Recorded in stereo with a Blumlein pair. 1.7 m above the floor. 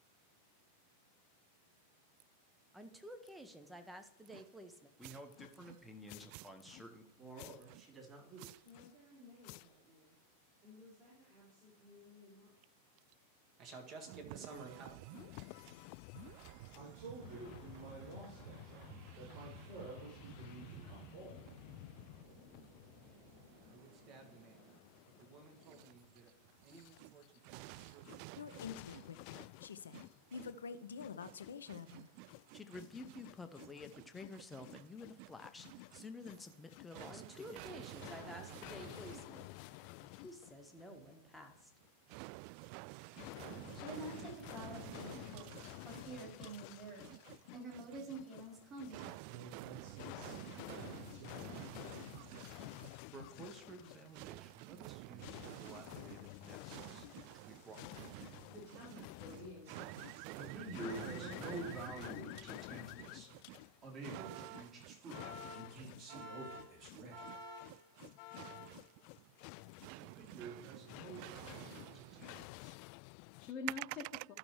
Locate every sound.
2.7 s a woman speaking: 5° right, 0.8 m
5.0 s a man speaking: straight ahead, 1.2 m
7.2 s a man speaking: 20° right, 3.5 m
8.6 s a woman speaking: 40° right, 5 m
13.6 s a man speaking: 35° right, 1.8 m
16.8 s a man speaking: 50° right, 5.5 m
23.7 s a man speaking: 35° right, 1.7 m
28.4 s a woman speaking: 70° left, 0.5 m
32.5 s a woman speaking: 10° left, 0.8 m
37.1 s a woman speaking: straight ahead, 1.4 m
43.8 s a woman speaking: 25° right, 4 m
49.3 s a man speaking: 45° right, 0.9 m
53.1 s a man speaking: 25° right, 1.3 m
58.5 s a woman speaking: 50° right, 4 m
60.4 s a man speaking: 30° right, 3 m
65.5 s a man speaking: 40° right, 3.5 m
70.0 s a man speaking: 25° right, 5 m
73.4 s a woman speaking: 30° left, 1.0 m